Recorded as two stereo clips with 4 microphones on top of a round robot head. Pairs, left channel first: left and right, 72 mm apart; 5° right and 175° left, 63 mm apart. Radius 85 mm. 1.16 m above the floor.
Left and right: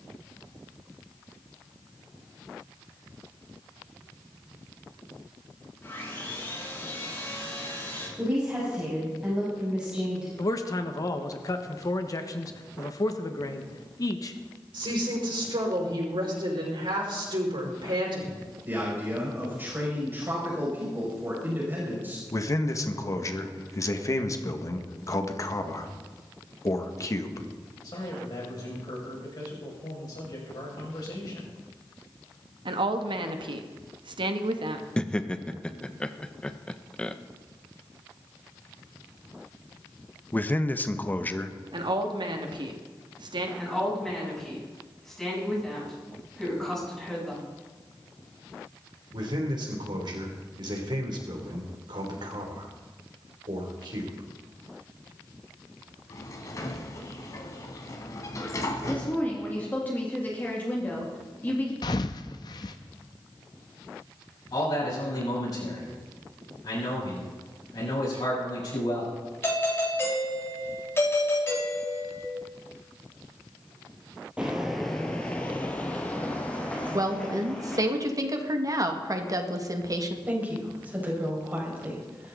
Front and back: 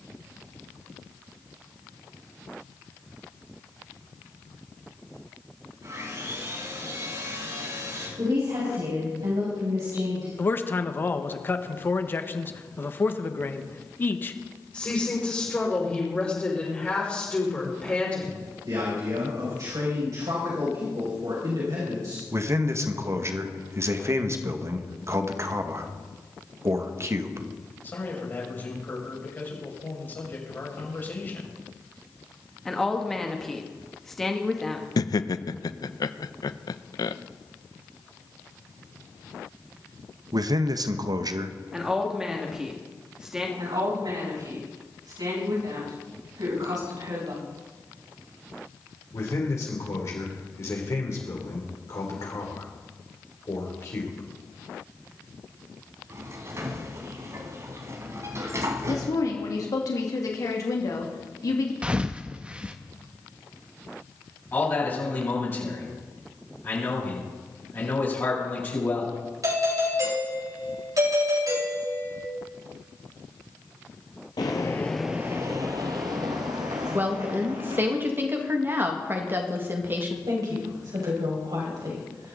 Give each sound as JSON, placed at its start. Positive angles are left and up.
{"t": 5.8, "sound": "sawing", "azimuth_deg": 150, "distance_m": 9.5}
{"t": 8.2, "sound": "a woman speaking", "azimuth_deg": -165, "distance_m": 6.5}
{"t": 10.4, "sound": "a man speaking", "azimuth_deg": 50, "distance_m": 1.5}
{"t": 14.7, "sound": "a woman speaking", "azimuth_deg": -80, "distance_m": 5.5}
{"t": 18.6, "sound": "a man speaking", "azimuth_deg": -155, "distance_m": 6.0}
{"t": 22.3, "sound": "a man speaking", "azimuth_deg": 130, "distance_m": 1.9}
{"t": 27.8, "sound": "a man speaking", "azimuth_deg": 55, "distance_m": 6.5}
{"t": 32.6, "sound": "a woman speaking", "azimuth_deg": -90, "distance_m": 1.5}
{"t": 35.0, "sound": "laughter", "azimuth_deg": 10, "distance_m": 0.8}
{"t": 40.3, "sound": "a man speaking", "azimuth_deg": 155, "distance_m": 1.0}
{"t": 41.7, "sound": "a woman speaking", "azimuth_deg": -105, "distance_m": 2.5}
{"t": 43.6, "sound": "a woman speaking", "azimuth_deg": 175, "distance_m": 8.5}
{"t": 49.1, "sound": "a man speaking", "azimuth_deg": -60, "distance_m": 3.5}
{"t": 56.1, "sound": "a sliding door", "azimuth_deg": 135, "distance_m": 1.7}
{"t": 58.9, "sound": "a woman speaking", "azimuth_deg": 20, "distance_m": 2.5}
{"t": 61.8, "sound": "a thud", "azimuth_deg": 105, "distance_m": 0.6}
{"t": 64.5, "sound": "a man speaking", "azimuth_deg": 50, "distance_m": 7.5}
{"t": 69.4, "sound": "a doorbell", "azimuth_deg": 145, "distance_m": 10.0}
{"t": 74.4, "sound": "footsteps", "azimuth_deg": -10, "distance_m": 1.4}
{"t": 76.9, "sound": "a woman speaking", "azimuth_deg": -130, "distance_m": 2.0}
{"t": 80.3, "sound": "a woman speaking", "azimuth_deg": -155, "distance_m": 6.0}